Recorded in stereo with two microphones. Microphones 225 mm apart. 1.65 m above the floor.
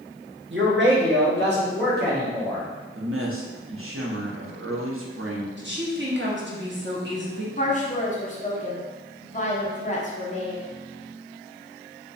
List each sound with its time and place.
0.5 s a man speaking: 55° right (ahead or behind), 0.9 m; by 2.7 s 40° right (ahead or behind), 1.9 m
2.9 s a man speaking: 70° right (ahead or behind), 0.8 m
5.6 s a woman speaking: 55° right (ahead or behind), 0.9 m
7.6 s a woman speaking: 35° left (ahead or behind), 0.7 m